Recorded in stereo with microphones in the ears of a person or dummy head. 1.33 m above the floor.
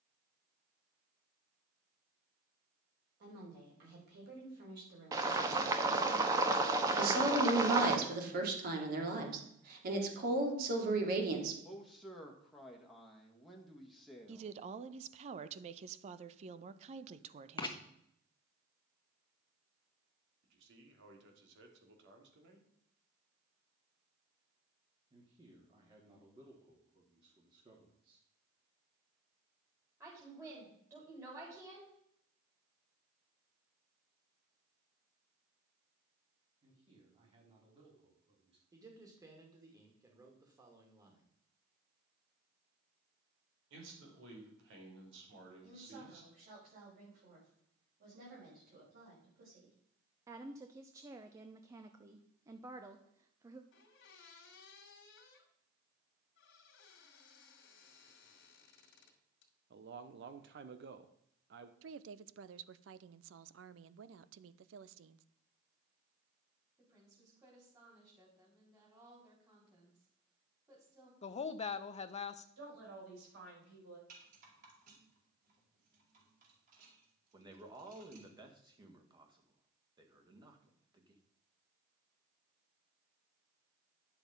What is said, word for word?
By Monday, I had papered and furnished the room and set out for the city. I saw them bring lights for the first time in their lives. In its cold, silvery radiance, "Oh, sir," cried I, "when do we He did sail?" all in his power to make his father feel more kindly toward him. Did you see how he touched his head several times tonight? And here I had not a little hope of useful discoveries. I can win. Don't you know I can? And here I had not a little hope of useful. He dipped his pen into the ink and wrote the following line. Instantly pain and smarting In sorrow ceased. shalt thou bring forth was never meant to apply to pussy. Adam took his chair again mechanically, and Bartle, for who A long, long time ago, I three of David's brothers were fighting in Saul's army and went out to meet the Philistines. The prince was quite astonished at them and at all their contents, but still The whole battle had lasted. Don't let all these fine people. When they were all in the best humor possible, they heard a knocking at the gate.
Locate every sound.
3.2 s a woman speaking: 60° right (ahead or behind), 5.5 m
5.1 s boiling: 20° right (ahead or behind), 1.2 m
7.0 s a woman speaking: 55° right (ahead or behind), 3 m
11.7 s a man speaking: centre (ahead or behind), 1.5 m
14.3 s a woman speaking: 40° right (ahead or behind), 0.7 m
17.6 s writing: 25° left (ahead or behind), 1.2 m
20.4 s a man speaking: 70° right (ahead or behind), 3 m
25.1 s a man speaking: 30° right (ahead or behind), 2 m
30.0 s a woman speaking: 15° right (ahead or behind), 4 m
36.6 s a man speaking: 30° right (ahead or behind), 4 m
38.7 s a man speaking: 20° right (ahead or behind), 2.5 m
43.7 s a man speaking: 80° right, 5.5 m
45.6 s a woman speaking: 55° right (ahead or behind), 7 m
50.3 s a woman speaking: 20° right (ahead or behind), 0.8 m
53.7 s a squeak: 70° left (ahead or behind), 2 m
59.7 s a man speaking: 55° right (ahead or behind), 0.7 m
61.8 s a woman speaking: 65° right (ahead or behind), 0.5 m
66.8 s a woman speaking: 15° right (ahead or behind), 4.5 m
71.2 s a woman speaking: 40° left (ahead or behind), 0.6 m
72.6 s a woman speaking: 75° right (ahead or behind), 6 m
74.1 s a rattle: 50° right (ahead or behind), 4.5 m
77.3 s a man speaking: 25° right (ahead or behind), 1.7 m